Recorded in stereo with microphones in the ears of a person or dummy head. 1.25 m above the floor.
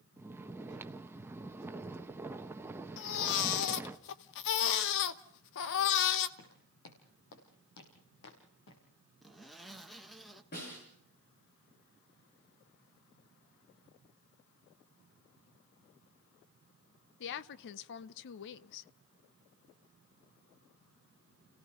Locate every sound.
0.2 s snoring: 15° right (ahead or behind), 0.9 m
3.0 s a baby crying: 65° left (ahead or behind), 0.9 m
6.4 s footsteps: 60° left (ahead or behind), 3.5 m; by 8.8 s 65° left (ahead or behind), 5 m
9.2 s a zipper: 5° right (ahead or behind), 1.4 m
10.5 s a snare drum: 50° left (ahead or behind), 7 m
17.2 s a woman speaking: 60° left (ahead or behind), 0.6 m